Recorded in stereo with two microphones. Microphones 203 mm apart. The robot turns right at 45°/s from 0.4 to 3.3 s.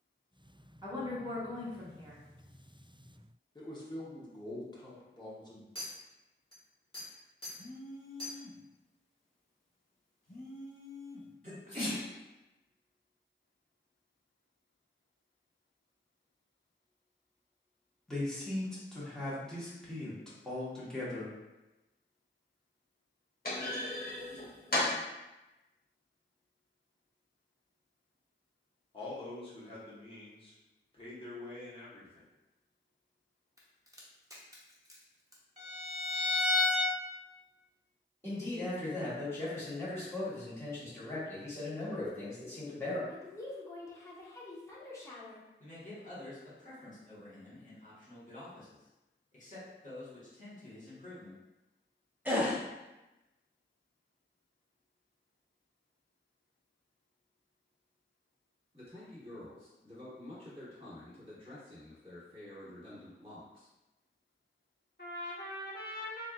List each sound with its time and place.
0.8 s a woman speaking: 20° right (ahead or behind), 0.7 m
3.5 s a man speaking: 20° left (ahead or behind), 0.7 m
5.8 s a clink: 25° left (ahead or behind), 1.3 m
7.6 s a phone buzzing: 45° left (ahead or behind), 1.0 m
11.4 s a sneeze: 35° right (ahead or behind), 1.4 m
18.1 s a man speaking: 5° left (ahead or behind), 0.9 m
23.4 s a clunk: 50° left (ahead or behind), 1.1 m
28.9 s a man speaking: 25° left (ahead or behind), 0.9 m
33.6 s a crack: 15° right (ahead or behind), 0.6 m
35.6 s a violin: 25° right (ahead or behind), 1.0 m
38.2 s a man speaking: 10° left (ahead or behind), 1.4 m
43.1 s a woman speaking: 15° left (ahead or behind), 0.7 m
45.6 s a man speaking: 40° left (ahead or behind), 1.3 m
52.2 s a gasp: 10° right (ahead or behind), 0.6 m
58.7 s a man speaking: 30° right (ahead or behind), 1.4 m
65.0 s a trumpet: 55° left (ahead or behind), 0.7 m